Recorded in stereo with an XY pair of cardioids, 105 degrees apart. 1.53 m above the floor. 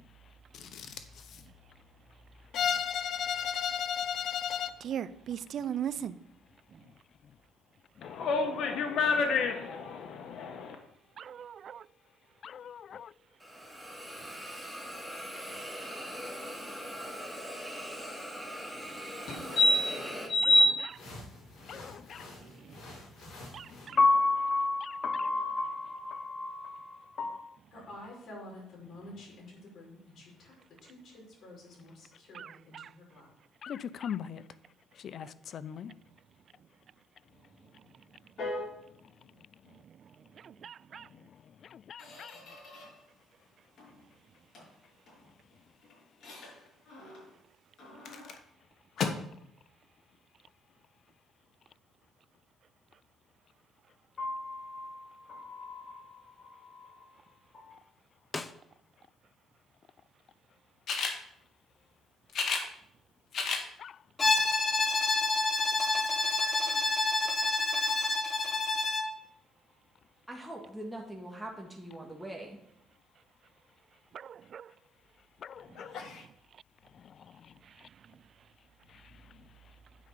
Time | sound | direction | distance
0.5 | scissors | 65° left | 0.9 m
2.5 | a violin | 65° left | 0.6 m
4.8 | a woman speaking | 60° right | 0.5 m
8.0 | a shout | 65° left | 1.0 m
13.4 | a hiss | 5° left | 2.5 m
19.3 | a fire alarm | 65° left | 3 m
20.9 | footsteps | 60° left | 7 m
24.0 | a piano | 45° left | 1.0 m
27.7 | a woman speaking | 55° left | 5.5 m
33.7 | a woman speaking | 55° left | 0.6 m
38.4 | a piano | 55° left | 5 m
42.0 | a squeak | 55° left | 6.5 m
48.0 | a rattle | 60° left | 1.2 m
54.2 | a piano | 40° left | 4.5 m
58.3 | a snare drum | 20° left | 0.7 m
60.9 | a camera shutter | 55° left | 1.8 m
64.2 | a violin | 30° left | 1.2 m
70.3 | a woman speaking | 5° right | 1.7 m
75.8 | a sneeze | 65° left | 1.5 m